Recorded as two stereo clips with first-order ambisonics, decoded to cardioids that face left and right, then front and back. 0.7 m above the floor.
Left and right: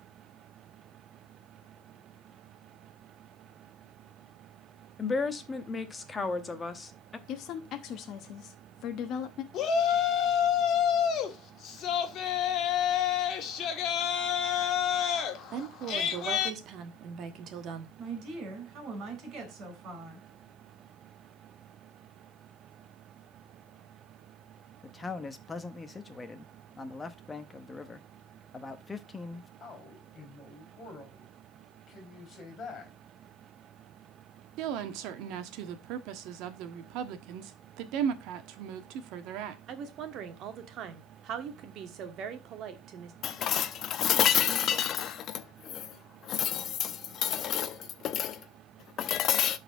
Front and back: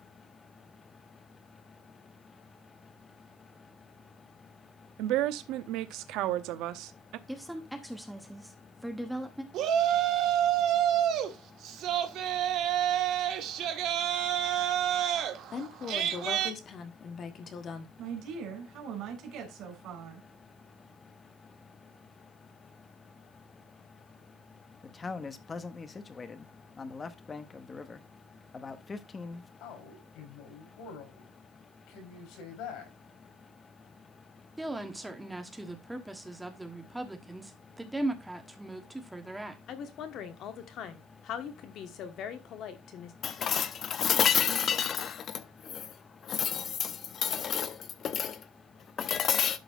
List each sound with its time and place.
5.0 s a woman speaking: 165° left, 0.8 m
7.3 s a woman speaking: 90° left, 0.9 m
9.5 s a shout: 135° left, 1.6 m
15.5 s a woman speaking: 55° right, 1.3 m
18.0 s a woman speaking: 135° right, 3.5 m
24.8 s a man speaking: 35° left, 0.6 m
29.6 s a man speaking: 25° left, 5 m
34.6 s a woman speaking: 95° right, 1.2 m
39.7 s a woman speaking: 45° right, 1.4 m
43.2 s dishes clattering: 50° left, 0.5 m